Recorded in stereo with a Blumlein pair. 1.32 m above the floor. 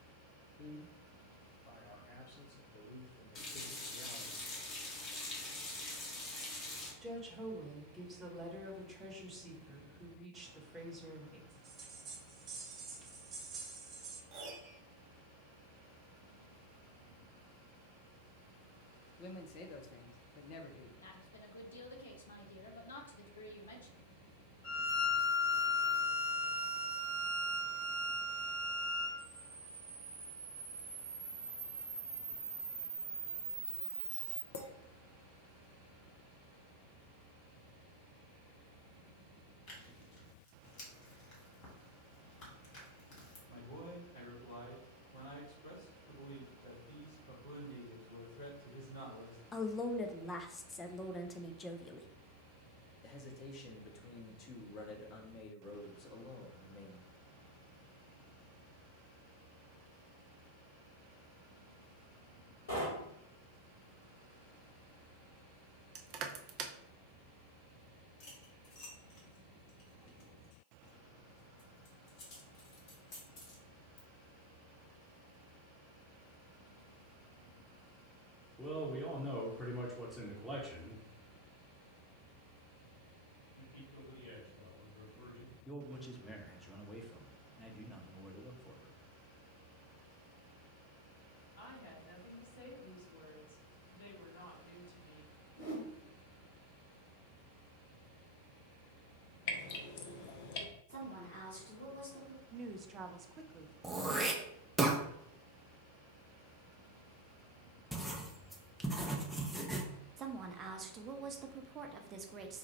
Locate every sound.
0.6 s a man speaking: 55° left, 1.3 m
3.4 s a running tap: 35° left, 1.0 m
7.0 s a woman speaking: 10° right, 1.1 m
11.5 s a bell: 30° right, 0.8 m
14.3 s a piano: 40° right, 1.0 m
19.2 s a man speaking: 45° left, 0.6 m
21.0 s a woman speaking: 65° left, 0.7 m
24.6 s a violin: 45° left, 1.4 m
29.2 s a camera shutter: 65° right, 0.5 m
34.5 s a clink: 55° left, 0.6 m
39.7 s tearing paper: 40° left, 1.7 m
43.5 s a man speaking: 55° left, 1.8 m
49.5 s a woman speaking: 15° left, 0.5 m
53.0 s a man speaking: 35° left, 0.9 m
62.7 s knocking: 65° left, 1.9 m
66.0 s crushing: 35° right, 0.5 m
68.2 s cutlery clinking: 45° left, 1.2 m
74.0 s a ringtone: 40° left, 1.7 m
78.6 s a man speaking: 5° left, 1.0 m
83.5 s a man speaking: 65° left, 1.7 m
85.7 s a man speaking: 5° left, 0.9 m
91.6 s a woman speaking: 65° left, 1.8 m
95.6 s a whoosh: 55° left, 2 m
99.5 s dripping: 50° left, 0.5 m
100.9 s a woman speaking: 60° left, 2.0 m
102.5 s a woman speaking: 25° right, 0.5 m
103.8 s throat clearing: 10° right, 0.6 m
107.9 s writing: straight ahead, 0.6 m
110.2 s a woman speaking: 25° right, 0.6 m